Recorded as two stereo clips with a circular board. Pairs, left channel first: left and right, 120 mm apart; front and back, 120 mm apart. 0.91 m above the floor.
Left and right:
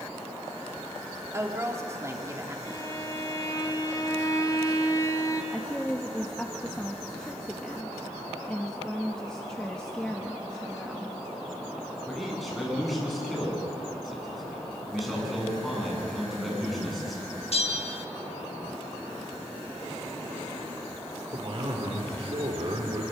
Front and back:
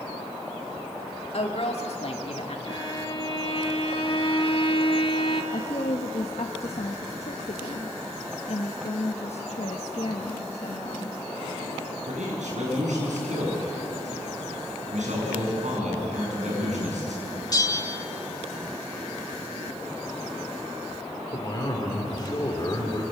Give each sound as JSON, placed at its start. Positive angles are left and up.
{"t": 1.3, "sound": "a woman speaking", "azimuth_deg": -25, "distance_m": 2.5}
{"t": 2.6, "sound": "a violin", "azimuth_deg": 35, "distance_m": 1.9}
{"t": 5.5, "sound": "a woman speaking", "azimuth_deg": 5, "distance_m": 1.4}
{"t": 12.1, "sound": "a man speaking", "azimuth_deg": 180, "distance_m": 7.5}
{"t": 17.5, "sound": "a bell", "azimuth_deg": 60, "distance_m": 1.0}
{"t": 21.3, "sound": "a man speaking", "azimuth_deg": -55, "distance_m": 3.0}